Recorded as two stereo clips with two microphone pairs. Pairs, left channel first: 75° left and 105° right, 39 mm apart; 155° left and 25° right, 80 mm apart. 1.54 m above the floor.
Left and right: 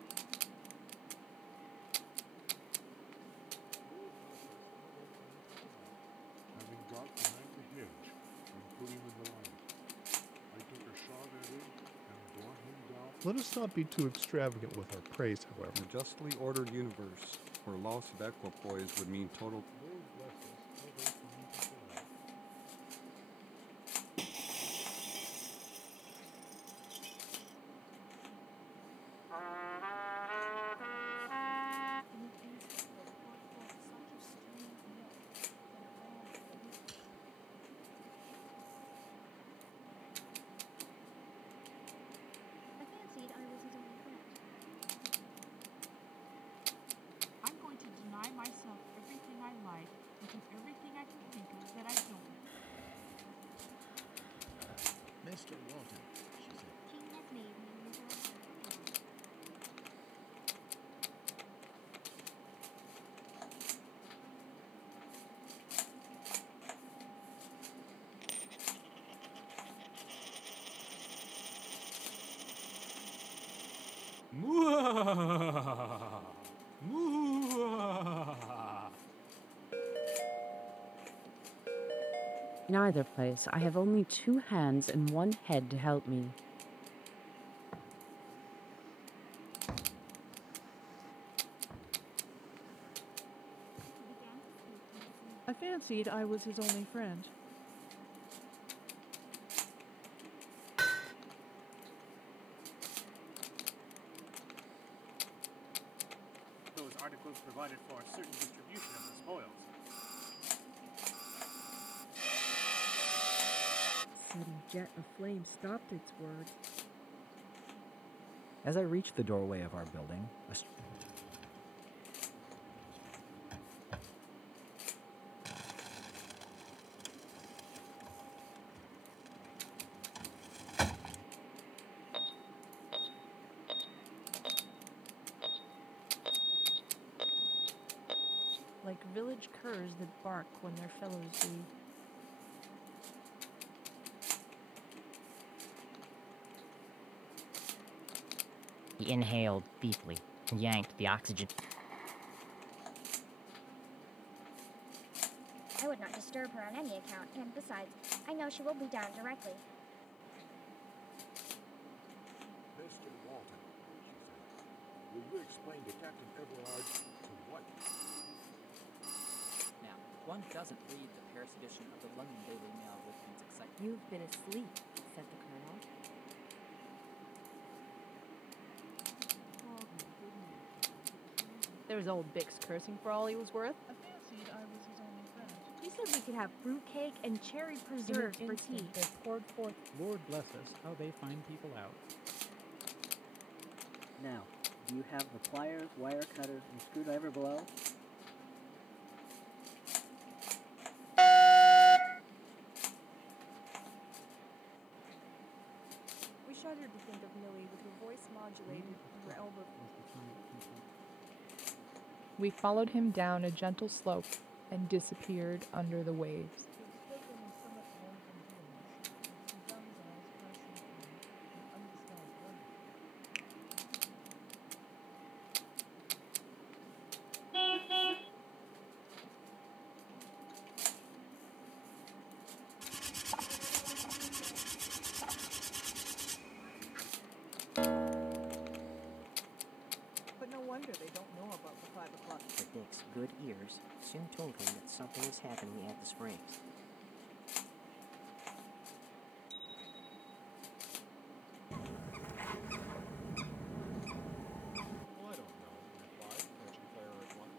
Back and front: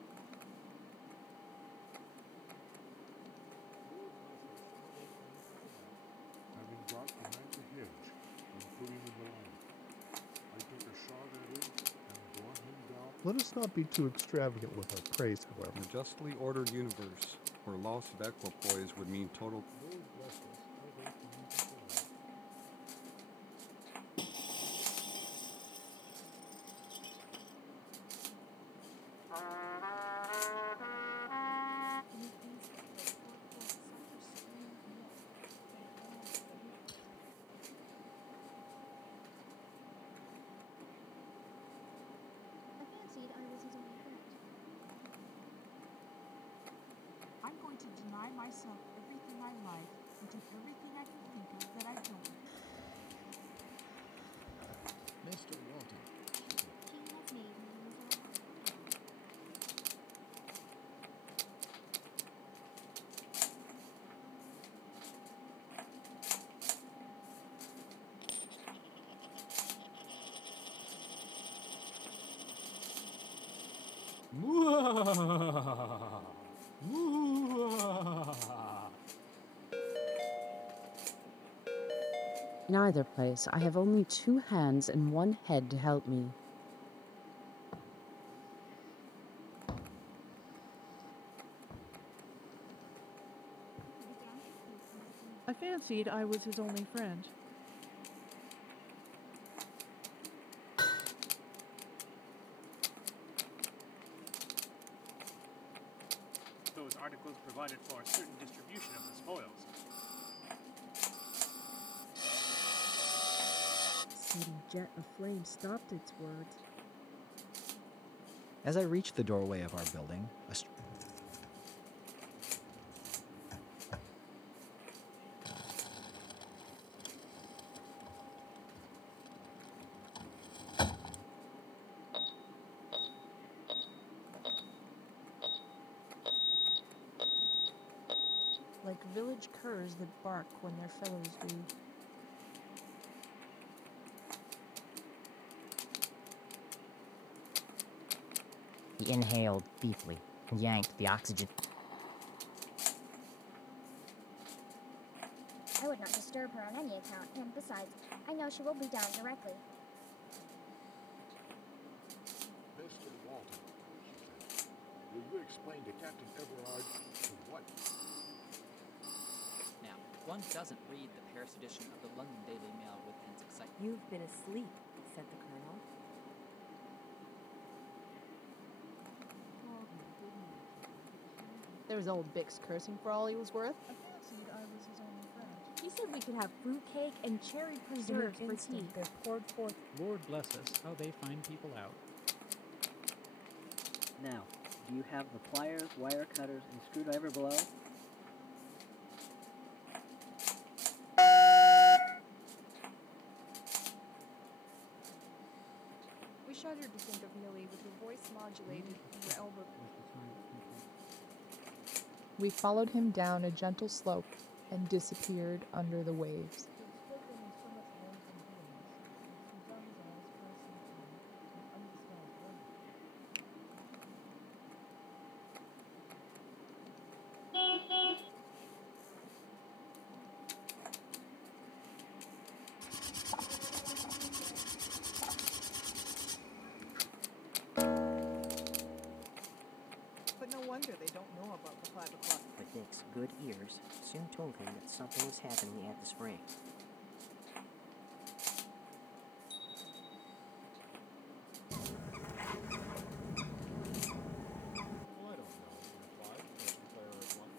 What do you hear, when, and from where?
3.8 s a man speaking: 110° left; by 6.0 s 85° left
6.5 s a man speaking: 70° right
13.2 s a man speaking: 160° left
15.7 s a man speaking: 85° right
19.7 s a man speaking: 160° left
24.2 s breaking glass: 175° left
29.3 s a trumpet: 130° left
32.1 s a woman speaking: 150° left
36.9 s a splash: straight behind
42.8 s a woman speaking: 55° right
47.4 s a woman speaking: 160° right
52.5 s whispering: 120° left
55.2 s a man speaking: 165° left
56.9 s a woman speaking: 135° left
68.2 s a dropped coin: 160° left
74.3 s laughter: 155° left
79.7 s a ringtone: 65° left
82.7 s a woman speaking: 120° left
87.7 s footsteps: 135° left; by 93.9 s 175° left
94.0 s a woman speaking: 100° left
95.5 s a woman speaking: 45° left
100.8 s hammering: 175° left
106.8 s a man speaking: 125° right
108.8 s a doorbell: 165° left
112.2 s hammering: 140° left
114.2 s a woman speaking: 115° left
118.6 s a man speaking: 70° left
120.8 s a drawer: 155° right
125.5 s crumpling: 170° left
132.1 s an alarm: 40° right
138.8 s a woman speaking: 120° left
149.0 s a man speaking: 160° right
151.6 s a gunshot: 150° left
155.8 s a woman speaking: 165° right
162.8 s a man speaking: 85° left
166.7 s a doorbell: 170° left
169.8 s a man speaking: 105° right
173.8 s a woman speaking: 140° right
179.5 s a woman speaking: 140° left
181.9 s a woman speaking: 60° right
183.9 s a woman speaking: 160° right
185.8 s a woman speaking: 135° left
188.1 s a woman speaking: 150° right
189.9 s a man speaking: 120° right
194.2 s a man speaking: 85° left
201.2 s an alarm: 125° left
206.5 s a woman speaking: 105° right
208.7 s a man speaking: 165° left
212.4 s a woman speaking: 65° right
216.8 s a woman speaking: straight behind
223.3 s a finger snap: 30° right
227.5 s a car horn: 155° left
232.8 s cutlery clinking: 160° left
237.8 s a guitar: 110° left
240.4 s a woman speaking: 80° left
242.6 s a man speaking: 85° right
249.5 s a bicycle bell: 150° left
251.7 s a bird: 95° left
255.2 s a man speaking: 165° left